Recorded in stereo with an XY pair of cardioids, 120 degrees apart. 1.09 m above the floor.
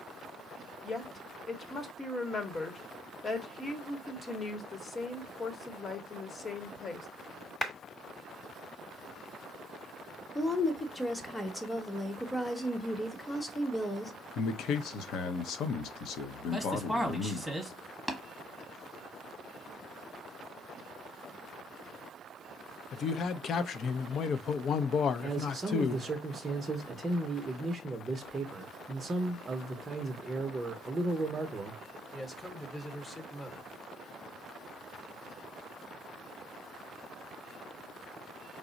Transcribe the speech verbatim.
Yet it must be remembered that he who continues the same course of life in the same place along the picturesque heights above the lake would rise in beauty the costly villas. And the case has had some instances been That's this barley, she says. If you had captured him, you might have put one bar, if As not some two. of the circumstances attending the ignition of this paper, and some of the kinds of air were a little remarkable. He has come to visit her sick mother.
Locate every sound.
0.8 s a woman speaking: 30° left, 1.0 m
7.6 s a clap: 10° left, 1.2 m
10.3 s a woman speaking: 5° left, 1.0 m
14.3 s a man speaking: 70° left, 0.7 m
16.5 s a man speaking: 10° left, 1.3 m
18.1 s tapping: 10° left, 1.3 m
22.9 s a man speaking: 50° left, 0.5 m
25.2 s a man speaking: 25° right, 0.7 m
32.1 s a man speaking: 15° left, 1.0 m